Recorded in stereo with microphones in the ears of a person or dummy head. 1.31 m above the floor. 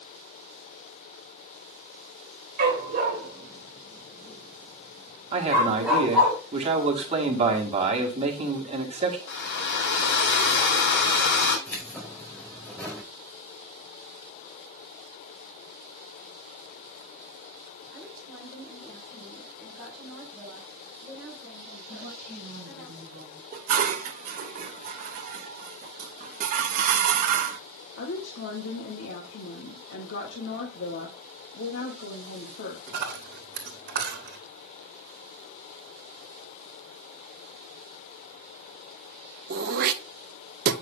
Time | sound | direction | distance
2.6 | a dog barking | 60° right (ahead or behind) | 2.5 m
5.3 | a man speaking | 35° right (ahead or behind) | 1.8 m
9.3 | a hair dryer | 75° left (ahead or behind) | 3.5 m
11.7 | keys jangling | 10° left (ahead or behind) | 4.5 m
17.9 | a woman speaking | centre (ahead or behind) | 4.5 m
21.9 | a woman speaking | 45° right (ahead or behind) | 4 m
23.5 | dishes clattering | 45° right (ahead or behind) | 0.8 m
28.0 | a woman speaking | 75° left (ahead or behind) | 1.6 m
32.9 | a dropped coin | 60° right (ahead or behind) | 1.8 m
39.5 | throat clearing | 55° right (ahead or behind) | 0.9 m